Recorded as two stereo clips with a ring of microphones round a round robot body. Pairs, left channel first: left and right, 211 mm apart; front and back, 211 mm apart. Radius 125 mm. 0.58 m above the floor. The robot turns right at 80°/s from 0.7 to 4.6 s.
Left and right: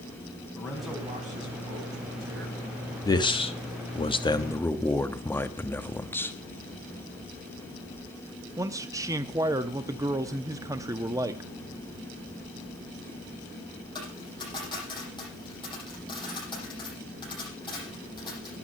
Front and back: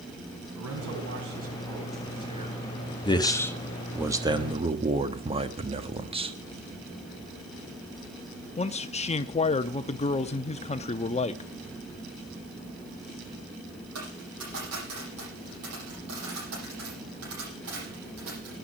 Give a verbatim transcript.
This was then the reward of my benevolence. Once she inquired what the girls in his country were like.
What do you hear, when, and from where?
0.6 s a man speaking: 170° left, 4.5 m; by 2.6 s 35° right, 4.5 m
3.0 s a man speaking: 35° left, 1.3 m; by 6.4 s 160° left, 1.3 m
8.6 s a man speaking: 25° right, 0.7 m
13.9 s a dropped coin: 160° left, 8.5 m